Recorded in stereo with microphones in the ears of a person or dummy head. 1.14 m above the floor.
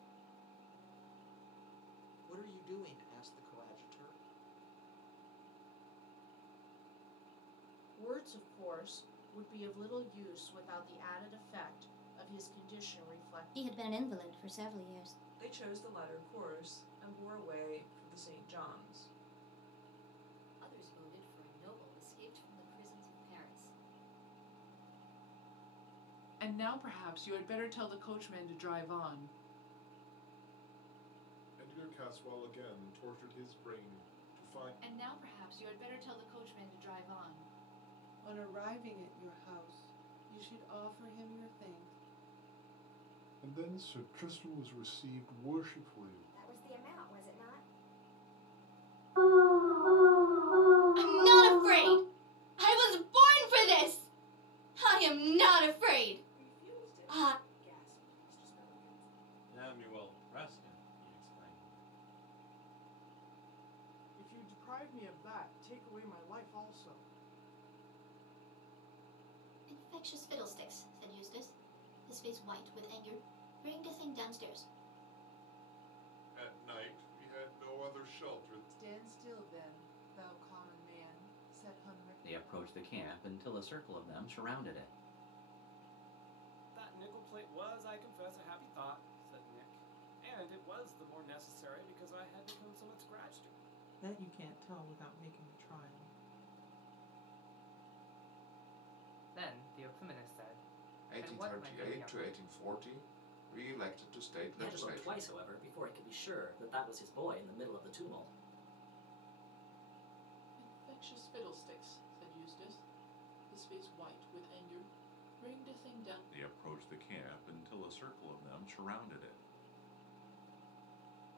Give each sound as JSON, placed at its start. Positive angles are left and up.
{"t": 2.3, "sound": "a woman speaking", "side_deg": 30, "distance_m": 0.8}
{"t": 8.0, "sound": "a woman speaking", "side_deg": 25, "distance_m": 1.0}
{"t": 13.6, "sound": "a woman speaking", "side_deg": 0, "distance_m": 0.5}
{"t": 15.4, "sound": "a woman speaking", "side_deg": -55, "distance_m": 1.1}
{"t": 20.6, "sound": "a woman speaking", "side_deg": -70, "distance_m": 1.2}
{"t": 26.4, "sound": "a woman speaking", "side_deg": 75, "distance_m": 0.6}
{"t": 31.6, "sound": "a man speaking", "side_deg": 40, "distance_m": 1.0}
{"t": 34.8, "sound": "a woman speaking", "side_deg": -85, "distance_m": 1.1}
{"t": 38.2, "sound": "a woman speaking", "side_deg": -50, "distance_m": 1.0}
{"t": 43.4, "sound": "a man speaking", "side_deg": -20, "distance_m": 0.5}
{"t": 46.4, "sound": "a woman speaking", "side_deg": 20, "distance_m": 0.9}
{"t": 49.1, "sound": "an alarm", "side_deg": -50, "distance_m": 1.6}
{"t": 51.0, "sound": "a shout", "side_deg": -35, "distance_m": 0.6}
{"t": 56.3, "sound": "a woman speaking", "side_deg": 35, "distance_m": 1.2}
{"t": 59.5, "sound": "a man speaking", "side_deg": 40, "distance_m": 0.8}
{"t": 64.2, "sound": "a woman speaking", "side_deg": 30, "distance_m": 0.8}
{"t": 69.7, "sound": "a woman speaking", "side_deg": -35, "distance_m": 1.6}
{"t": 76.3, "sound": "a man speaking", "side_deg": -60, "distance_m": 1.3}
{"t": 78.7, "sound": "a woman speaking", "side_deg": -20, "distance_m": 0.6}
{"t": 82.2, "sound": "a man speaking", "side_deg": 60, "distance_m": 0.5}
{"t": 86.8, "sound": "a man speaking", "side_deg": -60, "distance_m": 0.6}
{"t": 92.5, "sound": "a snare drum", "side_deg": 0, "distance_m": 1.0}
{"t": 94.0, "sound": "a woman speaking", "side_deg": 15, "distance_m": 0.5}
{"t": 99.3, "sound": "a man speaking", "side_deg": -5, "distance_m": 0.6}
{"t": 101.1, "sound": "a man speaking", "side_deg": -60, "distance_m": 1.3}
{"t": 104.6, "sound": "a man speaking", "side_deg": -65, "distance_m": 1.4}
{"t": 110.6, "sound": "a woman speaking", "side_deg": -35, "distance_m": 1.0}
{"t": 116.3, "sound": "a man speaking", "side_deg": 55, "distance_m": 0.5}